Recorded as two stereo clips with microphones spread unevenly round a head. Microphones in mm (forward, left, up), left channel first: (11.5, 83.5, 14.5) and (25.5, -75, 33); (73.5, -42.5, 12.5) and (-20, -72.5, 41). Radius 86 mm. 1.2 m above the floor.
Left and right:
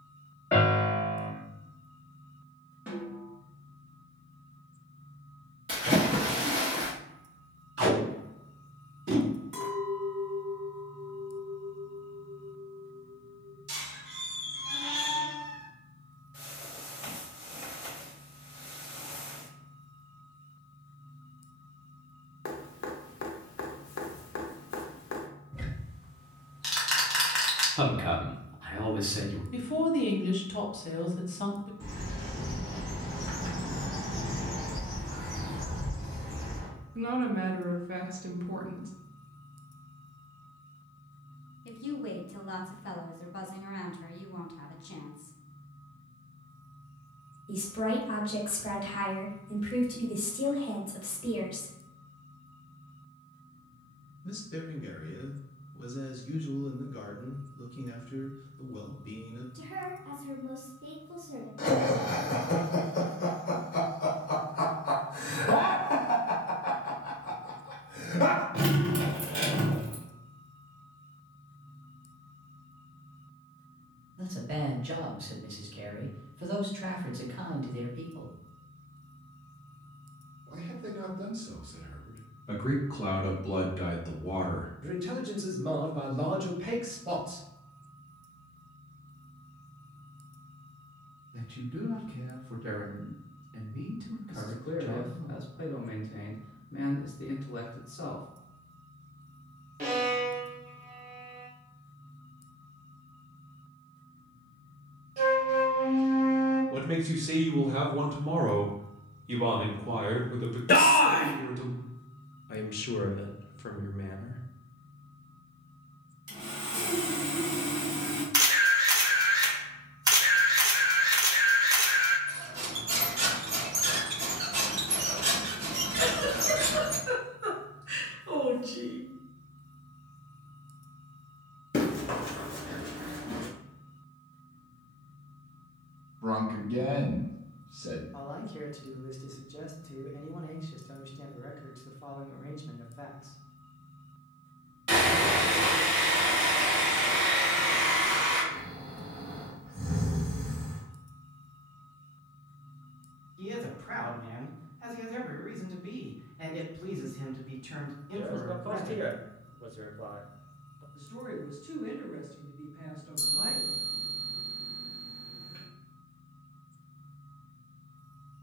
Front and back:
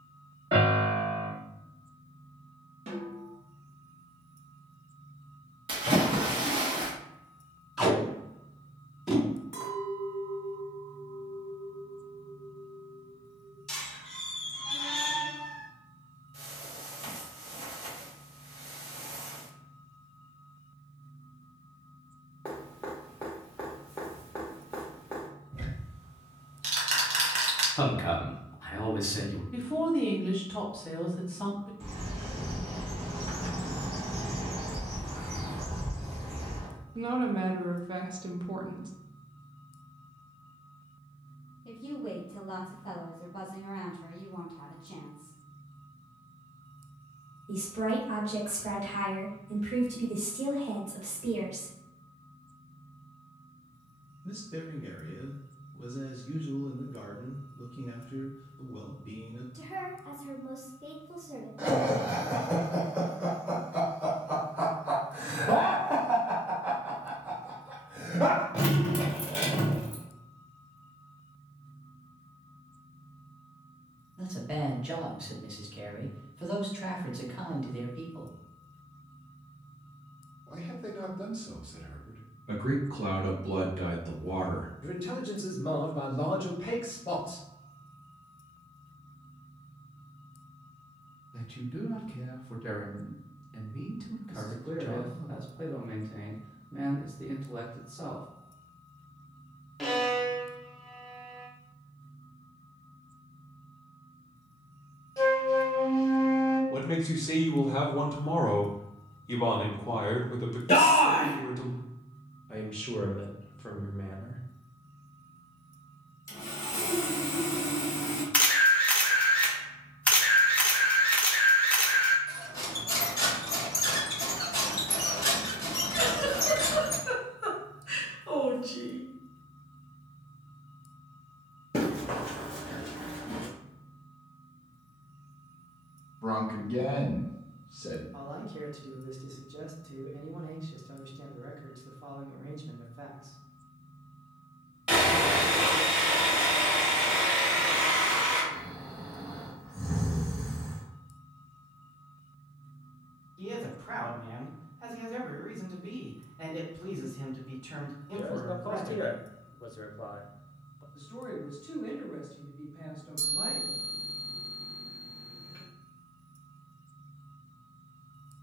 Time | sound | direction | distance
0.5 | a piano | 175° left | 1.0 m
2.9 | a snare drum | 165° right | 0.8 m
5.7 | a splash | 145° right | 0.9 m
7.8 | tape being pulled | 80° right | 1.6 m
9.5 | a clink | 100° right | 2.0 m
13.7 | a squeak | 70° right | 0.8 m
16.3 | a whoosh | 170° right | 1.3 m
22.4 | dripping | 105° left | 0.6 m
25.5 | ticking | 175° right | 0.6 m
27.8 | a man speaking | 25° right | 1.0 m
29.5 | a woman speaking | 85° left | 0.8 m
31.8 | a bird | 155° right | 1.0 m
37.0 | a woman speaking | 115° right | 0.7 m
41.6 | a woman speaking | 75° left | 0.7 m
47.5 | a woman speaking | 155° left | 0.9 m
54.2 | a man speaking | 120° left | 0.9 m
59.5 | a woman speaking | 105° right | 1.7 m
61.6 | laughter | 115° left | 0.9 m
68.5 | dripping | 95° right | 1.9 m
74.2 | a man speaking | 80° right | 1.3 m
80.5 | a man speaking | 75° right | 1.3 m
82.5 | a man speaking | 165° left | 0.9 m
84.8 | a man speaking | 25° right | 0.8 m
91.3 | a man speaking | 65° right | 1.0 m
94.3 | a man speaking | 120° left | 0.7 m
99.8 | a violin | 85° right | 1.0 m
105.2 | a flute | 45° right | 1.1 m
106.7 | a man speaking | 35° right | 1.2 m
110.7 | a shout | 60° left | 0.5 m
112.5 | a man speaking | 95° left | 0.5 m
116.3 | sawing | 40° right | 1.3 m
118.3 | a camera shutter | 20° right | 0.7 m
122.3 | cutlery clinking | 40° right | 1.3 m
126.0 | a giggle | 75° right | 1.6 m
131.7 | running footsteps | 95° left | 1.4 m
136.2 | a man speaking | 35° right | 1.0 m
138.1 | a man speaking | 140° left | 0.6 m
144.9 | sawing | 90° right | 2.0 m
148.5 | snoring | 85° right | 1.8 m
153.4 | a man speaking | 95° right | 1.7 m
158.1 | a man speaking | 30° right | 0.6 m
160.9 | a woman speaking | 60° right | 1.6 m
163.2 | a chime | 175° left | 0.7 m